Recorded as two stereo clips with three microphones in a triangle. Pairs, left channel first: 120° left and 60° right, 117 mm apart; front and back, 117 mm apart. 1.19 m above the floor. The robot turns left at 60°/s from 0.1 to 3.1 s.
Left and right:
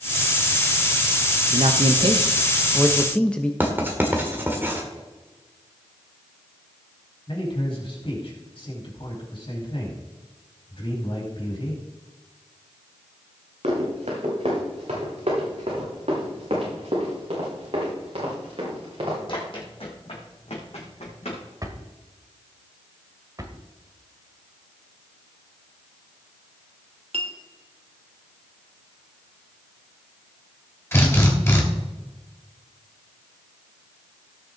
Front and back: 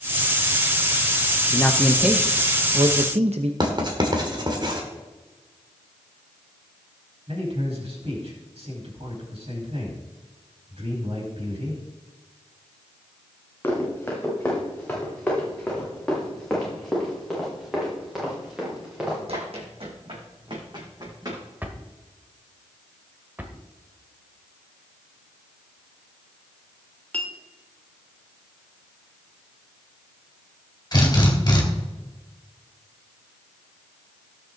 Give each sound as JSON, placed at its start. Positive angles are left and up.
{"t": 1.5, "sound": "a man speaking", "azimuth_deg": -65, "distance_m": 0.8}
{"t": 3.6, "sound": "writing", "azimuth_deg": -130, "distance_m": 2.0}
{"t": 7.3, "sound": "a man speaking", "azimuth_deg": 155, "distance_m": 4.5}
{"t": 13.6, "sound": "running footsteps", "azimuth_deg": -70, "distance_m": 6.0}
{"t": 19.3, "sound": "running footsteps", "azimuth_deg": 160, "distance_m": 4.0}
{"t": 21.6, "sound": "a drawer", "azimuth_deg": -110, "distance_m": 1.4}
{"t": 27.1, "sound": "a clink", "azimuth_deg": -75, "distance_m": 2.0}
{"t": 30.9, "sound": "a drill", "azimuth_deg": 55, "distance_m": 3.0}